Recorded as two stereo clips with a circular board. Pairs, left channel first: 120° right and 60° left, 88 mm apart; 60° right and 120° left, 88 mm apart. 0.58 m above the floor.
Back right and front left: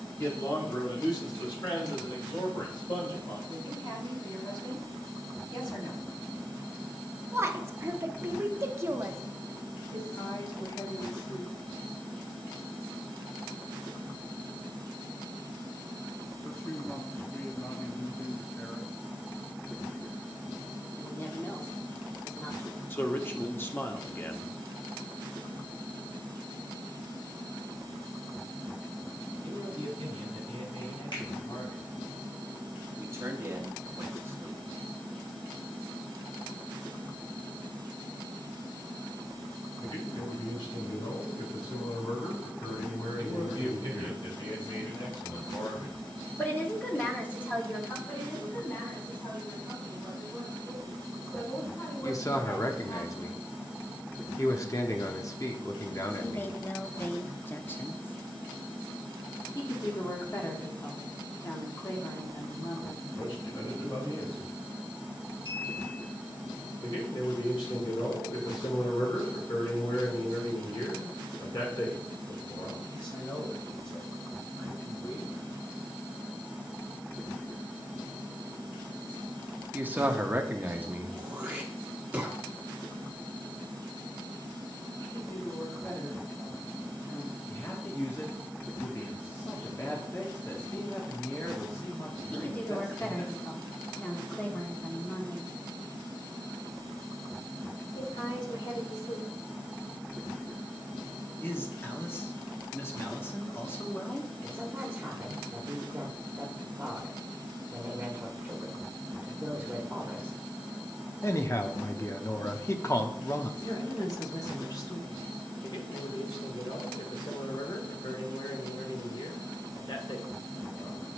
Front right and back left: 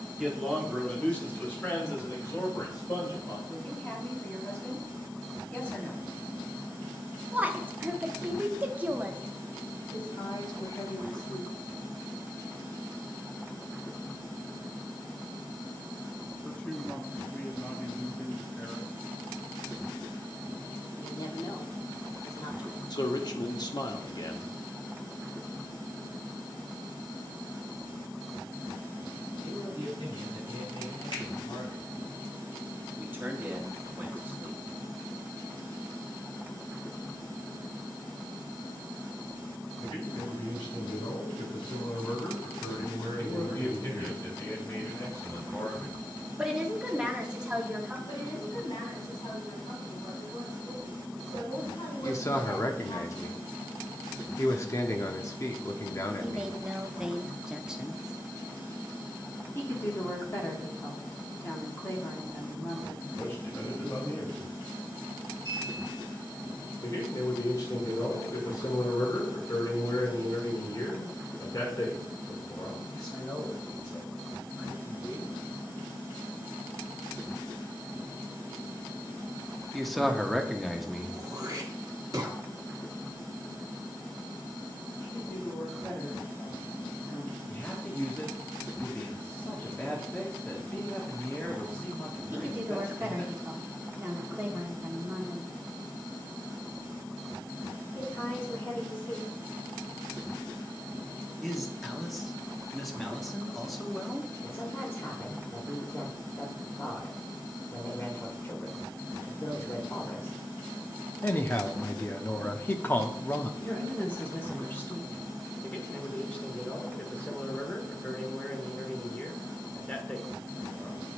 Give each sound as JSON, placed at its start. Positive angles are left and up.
{"t": 0.2, "sound": "a man speaking", "azimuth_deg": -155, "distance_m": 1.4}
{"t": 3.5, "sound": "a woman speaking", "azimuth_deg": -125, "distance_m": 2.5}
{"t": 7.3, "sound": "a woman speaking", "azimuth_deg": 65, "distance_m": 0.7}
{"t": 9.9, "sound": "a woman speaking", "azimuth_deg": -85, "distance_m": 3.0}
{"t": 16.4, "sound": "a man speaking", "azimuth_deg": -115, "distance_m": 0.7}
{"t": 21.0, "sound": "a woman speaking", "azimuth_deg": -70, "distance_m": 1.3}
{"t": 22.9, "sound": "a man speaking", "azimuth_deg": -60, "distance_m": 0.9}
{"t": 29.4, "sound": "a man speaking", "azimuth_deg": -100, "distance_m": 3.5}
{"t": 31.1, "sound": "a finger snap", "azimuth_deg": -90, "distance_m": 3.5}
{"t": 33.0, "sound": "a man speaking", "azimuth_deg": 75, "distance_m": 1.1}
{"t": 39.8, "sound": "a man speaking", "azimuth_deg": -95, "distance_m": 3.5}
{"t": 43.2, "sound": "a man speaking", "azimuth_deg": -115, "distance_m": 3.0}
{"t": 46.4, "sound": "a woman speaking", "azimuth_deg": -170, "distance_m": 1.4}
{"t": 48.1, "sound": "a woman speaking", "azimuth_deg": -70, "distance_m": 2.5}
{"t": 52.0, "sound": "a man speaking", "azimuth_deg": -95, "distance_m": 0.8}
{"t": 56.2, "sound": "a woman speaking", "azimuth_deg": -165, "distance_m": 0.6}
{"t": 59.5, "sound": "a woman speaking", "azimuth_deg": -105, "distance_m": 1.2}
{"t": 63.1, "sound": "a man speaking", "azimuth_deg": -110, "distance_m": 3.5}
{"t": 65.5, "sound": "a clink", "azimuth_deg": -105, "distance_m": 3.5}
{"t": 66.8, "sound": "a man speaking", "azimuth_deg": -105, "distance_m": 1.4}
{"t": 72.9, "sound": "a man speaking", "azimuth_deg": -105, "distance_m": 3.0}
{"t": 79.7, "sound": "a man speaking", "azimuth_deg": 25, "distance_m": 0.7}
{"t": 81.1, "sound": "throat clearing", "azimuth_deg": 125, "distance_m": 1.2}
{"t": 85.0, "sound": "a woman speaking", "azimuth_deg": -95, "distance_m": 1.3}
{"t": 87.5, "sound": "a man speaking", "azimuth_deg": -120, "distance_m": 1.1}
{"t": 92.3, "sound": "a woman speaking", "azimuth_deg": 175, "distance_m": 1.3}
{"t": 98.0, "sound": "a woman speaking", "azimuth_deg": -125, "distance_m": 2.5}
{"t": 101.4, "sound": "a man speaking", "azimuth_deg": -150, "distance_m": 1.0}
{"t": 104.4, "sound": "a woman speaking", "azimuth_deg": -5, "distance_m": 1.0}
{"t": 111.2, "sound": "a man speaking", "azimuth_deg": -105, "distance_m": 0.6}
{"t": 113.6, "sound": "a woman speaking", "azimuth_deg": -120, "distance_m": 1.5}
{"t": 115.6, "sound": "a man speaking", "azimuth_deg": -135, "distance_m": 1.4}